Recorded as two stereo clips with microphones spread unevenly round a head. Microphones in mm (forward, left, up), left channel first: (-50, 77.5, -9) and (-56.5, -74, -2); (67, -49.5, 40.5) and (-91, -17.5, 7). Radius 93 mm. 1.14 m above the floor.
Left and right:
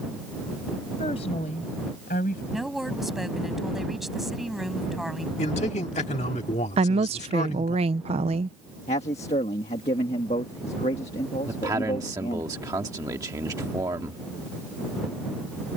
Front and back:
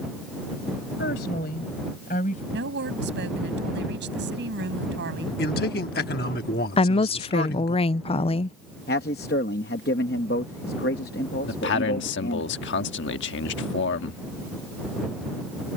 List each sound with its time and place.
1.0 s a woman speaking: 25° left; by 2.4 s 40° left
2.5 s a woman speaking: straight behind
5.4 s a man speaking: 30° left
6.8 s a woman speaking: 60° right
8.9 s a man speaking: 30° left
11.5 s a man speaking: 20° right